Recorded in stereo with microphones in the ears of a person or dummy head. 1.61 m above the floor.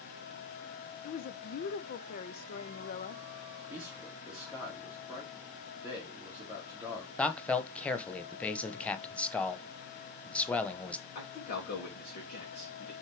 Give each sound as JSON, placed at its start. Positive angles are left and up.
{"t": 1.0, "sound": "a woman speaking", "side_deg": 45, "distance_m": 0.7}
{"t": 3.7, "sound": "a man speaking", "side_deg": -10, "distance_m": 2.5}
{"t": 7.2, "sound": "a man speaking", "side_deg": 10, "distance_m": 1.1}
{"t": 11.2, "sound": "a man speaking", "side_deg": 55, "distance_m": 2.5}